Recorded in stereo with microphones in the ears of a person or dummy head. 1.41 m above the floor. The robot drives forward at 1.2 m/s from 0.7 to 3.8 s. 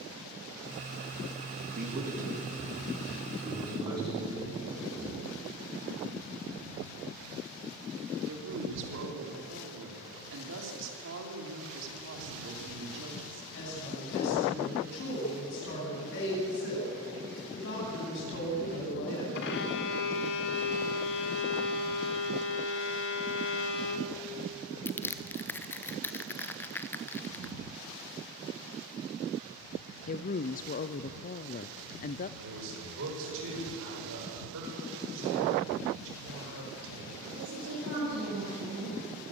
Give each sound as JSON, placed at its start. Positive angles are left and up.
{"t": 1.6, "sound": "a man speaking", "side_deg": -50, "distance_m": 2.5}
{"t": 8.2, "sound": "a woman speaking", "side_deg": -70, "distance_m": 4.0}
{"t": 13.5, "sound": "a woman speaking", "side_deg": 60, "distance_m": 9.5}
{"t": 19.4, "sound": "a violin", "side_deg": 60, "distance_m": 1.6}
{"t": 24.9, "sound": "crushing", "side_deg": 10, "distance_m": 1.0}
{"t": 30.1, "sound": "a woman speaking", "side_deg": 40, "distance_m": 0.5}
{"t": 32.4, "sound": "a man speaking", "side_deg": -75, "distance_m": 7.0}
{"t": 37.2, "sound": "a woman speaking", "side_deg": -65, "distance_m": 9.0}